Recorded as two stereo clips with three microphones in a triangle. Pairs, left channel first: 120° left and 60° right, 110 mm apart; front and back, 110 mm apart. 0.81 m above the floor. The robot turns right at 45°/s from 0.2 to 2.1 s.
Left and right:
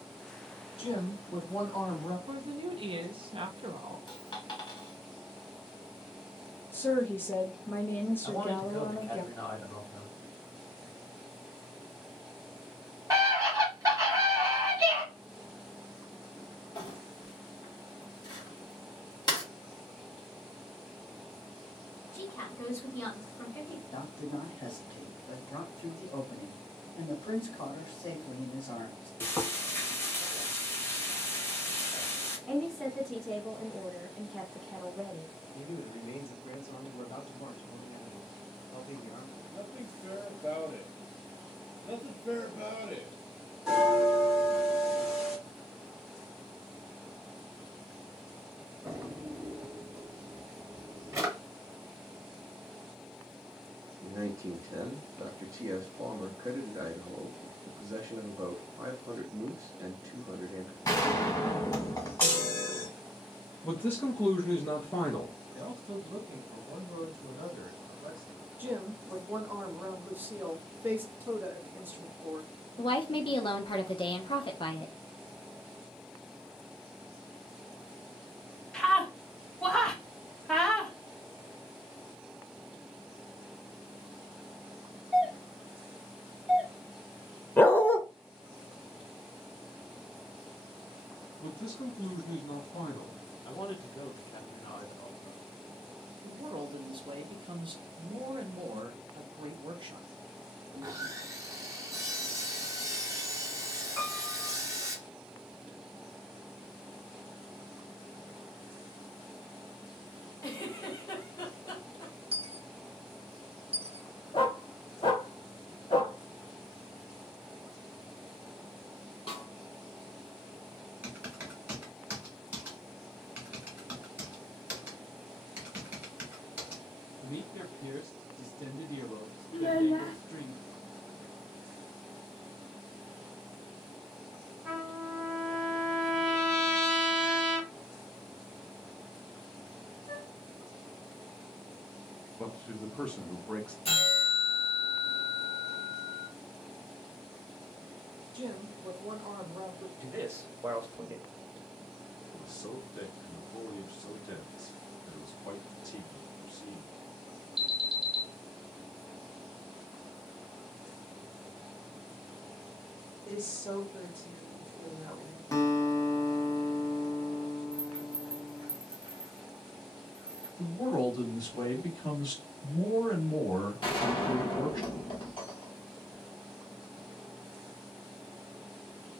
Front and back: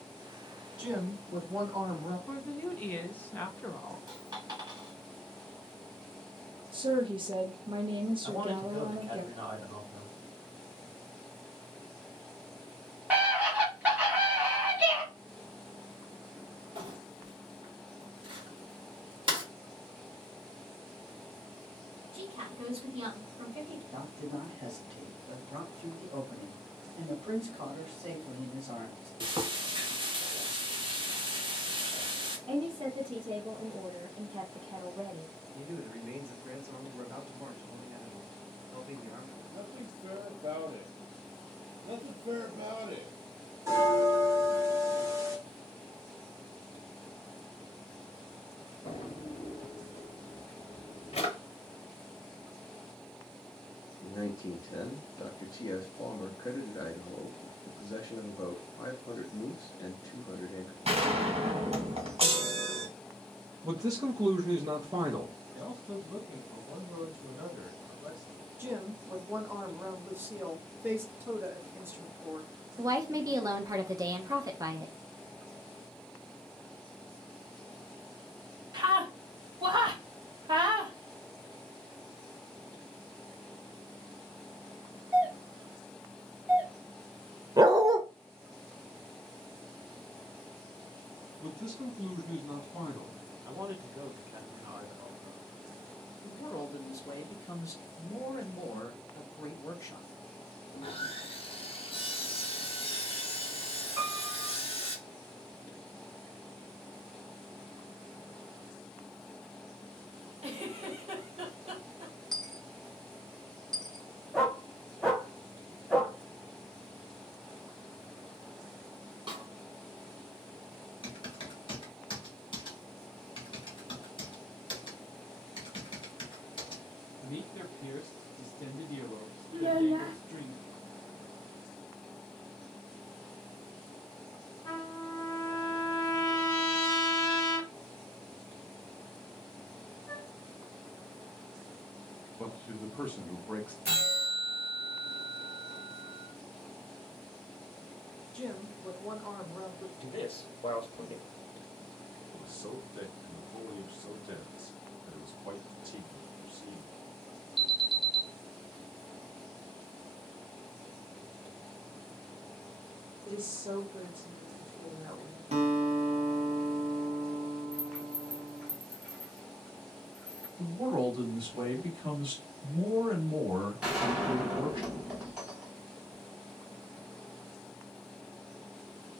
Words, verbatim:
Jim, with one arm rougher than you. He is, after all. Sir, he said, my name is Sir Gallo. I wanted to know the no, I don't know. Goes with young from fifty. Doc did not hesitate, but dropped through the opening, and the prince caught her safely in his arms. Amy set the tea table in order and kept the kettle ready. He knew the remains of Grant's army were about to march on the animals, helping the army. Nothing fair about it. Nothing fair about it. In nineteen ten, Doctor T S Palmer credited Idaho with the possession of about five hundred moose and two hundred acres. But this conclusion is not final. They all stood looking from one road to another in perplexity. Jim, with one arm around Lucille, faced Toda at the instrument board. The wife may be alone part of the day and profit by it. Ah! Wah! Ah! But this conclusion is not final. I wanted to go to Captain Idaho. The world in this way becomes more and more a great workshop. Meet their pierced, distended earlobes. La la. Up to the person who breaks. Jim, with one arm round with do this while I was pointing. It was so thick and the foliage so dense that it was quite fatiguing to proceed. It is so good to feel that way. The world in this way becomes more and more a great workshop.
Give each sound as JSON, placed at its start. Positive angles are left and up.
{"t": 0.8, "sound": "a woman speaking", "azimuth_deg": 105, "distance_m": 1.6}
{"t": 2.3, "sound": "a woman speaking", "azimuth_deg": -70, "distance_m": 0.7}
{"t": 4.1, "sound": "a dropped coin", "azimuth_deg": 145, "distance_m": 0.9}
{"t": 6.7, "sound": "a woman speaking", "azimuth_deg": -175, "distance_m": 0.6}
{"t": 8.2, "sound": "a man speaking", "azimuth_deg": 175, "distance_m": 1.6}
{"t": 13.1, "sound": "a scream", "azimuth_deg": -105, "distance_m": 1.3}
{"t": 16.8, "sound": "crumpling", "azimuth_deg": 160, "distance_m": 1.4}
{"t": 22.1, "sound": "a woman speaking", "azimuth_deg": 180, "distance_m": 1.4}
{"t": 23.9, "sound": "a man speaking", "azimuth_deg": 165, "distance_m": 1.4}
{"t": 29.2, "sound": "frying", "azimuth_deg": 180, "distance_m": 0.7}
{"t": 32.5, "sound": "a woman speaking", "azimuth_deg": -155, "distance_m": 1.2}
{"t": 35.5, "sound": "a man speaking", "azimuth_deg": 110, "distance_m": 1.3}
{"t": 39.4, "sound": "a man speaking", "azimuth_deg": -140, "distance_m": 0.7}
{"t": 43.7, "sound": "a bell", "azimuth_deg": -140, "distance_m": 0.8}
{"t": 48.9, "sound": "a drawer", "azimuth_deg": 0, "distance_m": 0.9}
{"t": 54.0, "sound": "a man speaking", "azimuth_deg": -30, "distance_m": 0.6}
{"t": 60.9, "sound": "a gunshot", "azimuth_deg": 175, "distance_m": 1.6}
{"t": 62.2, "sound": "a chime", "azimuth_deg": -165, "distance_m": 0.9}
{"t": 63.6, "sound": "a man speaking", "azimuth_deg": 180, "distance_m": 0.6}
{"t": 65.5, "sound": "a man speaking", "azimuth_deg": -95, "distance_m": 1.5}
{"t": 68.6, "sound": "a woman speaking", "azimuth_deg": -120, "distance_m": 0.7}
{"t": 72.8, "sound": "a woman speaking", "azimuth_deg": 135, "distance_m": 0.6}
{"t": 78.7, "sound": "a scream", "azimuth_deg": -160, "distance_m": 0.8}
{"t": 85.1, "sound": "a doorbell", "azimuth_deg": -125, "distance_m": 0.8}
{"t": 87.6, "sound": "a dog barking", "azimuth_deg": 180, "distance_m": 0.5}
{"t": 91.4, "sound": "a man speaking", "azimuth_deg": 95, "distance_m": 1.3}
{"t": 93.5, "sound": "a man speaking", "azimuth_deg": 125, "distance_m": 0.7}
{"t": 96.2, "sound": "a man speaking", "azimuth_deg": -50, "distance_m": 0.7}
{"t": 100.7, "sound": "sawing", "azimuth_deg": -5, "distance_m": 0.7}
{"t": 104.0, "sound": "a piano", "azimuth_deg": 175, "distance_m": 1.6}
{"t": 110.4, "sound": "a giggle", "azimuth_deg": 170, "distance_m": 1.4}
{"t": 112.3, "sound": "a dropped coin", "azimuth_deg": -85, "distance_m": 0.6}
{"t": 114.3, "sound": "a dog barking", "azimuth_deg": 85, "distance_m": 0.8}
{"t": 119.3, "sound": "a snare drum", "azimuth_deg": 145, "distance_m": 1.0}
{"t": 121.0, "sound": "typing on a keyboard", "azimuth_deg": 5, "distance_m": 1.3}
{"t": 127.2, "sound": "a man speaking", "azimuth_deg": 65, "distance_m": 1.0}
{"t": 129.5, "sound": "a child speaking", "azimuth_deg": 150, "distance_m": 0.7}
{"t": 134.7, "sound": "a trumpet", "azimuth_deg": 10, "distance_m": 1.1}
{"t": 140.1, "sound": "a flute", "azimuth_deg": 80, "distance_m": 0.5}
{"t": 142.4, "sound": "a man speaking", "azimuth_deg": 55, "distance_m": 0.5}
{"t": 143.8, "sound": "a bell", "azimuth_deg": 110, "distance_m": 1.4}
{"t": 148.3, "sound": "a woman speaking", "azimuth_deg": -80, "distance_m": 0.9}
{"t": 150.0, "sound": "a man speaking", "azimuth_deg": 5, "distance_m": 0.9}
{"t": 152.3, "sound": "a man speaking", "azimuth_deg": 165, "distance_m": 1.6}
{"t": 157.6, "sound": "an alarm", "azimuth_deg": 25, "distance_m": 0.6}
{"t": 163.2, "sound": "a woman speaking", "azimuth_deg": -175, "distance_m": 1.3}
{"t": 165.5, "sound": "a guitar", "azimuth_deg": 180, "distance_m": 0.7}
{"t": 167.7, "sound": "a rattle", "azimuth_deg": -85, "distance_m": 0.8}
{"t": 170.6, "sound": "a man speaking", "azimuth_deg": 160, "distance_m": 1.6}
{"t": 173.8, "sound": "a gunshot", "azimuth_deg": 105, "distance_m": 1.5}